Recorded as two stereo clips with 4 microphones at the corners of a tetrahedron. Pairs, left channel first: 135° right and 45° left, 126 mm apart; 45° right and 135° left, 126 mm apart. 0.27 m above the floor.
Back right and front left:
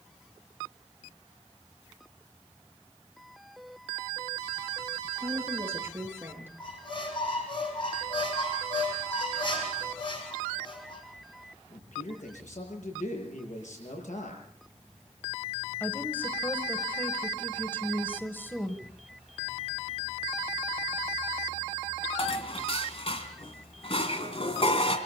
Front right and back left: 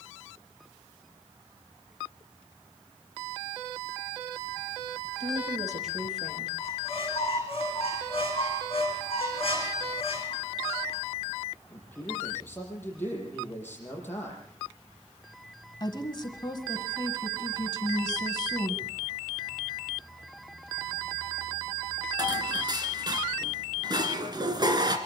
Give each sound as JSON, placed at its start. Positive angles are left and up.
{"t": 5.2, "sound": "a woman speaking", "azimuth_deg": 120, "distance_m": 5.0}
{"t": 6.6, "sound": "a squeak", "azimuth_deg": -85, "distance_m": 5.0}
{"t": 11.7, "sound": "a man speaking", "azimuth_deg": -120, "distance_m": 7.5}
{"t": 15.8, "sound": "a woman speaking", "azimuth_deg": -70, "distance_m": 1.5}
{"t": 22.2, "sound": "dishes clattering", "azimuth_deg": -170, "distance_m": 2.0}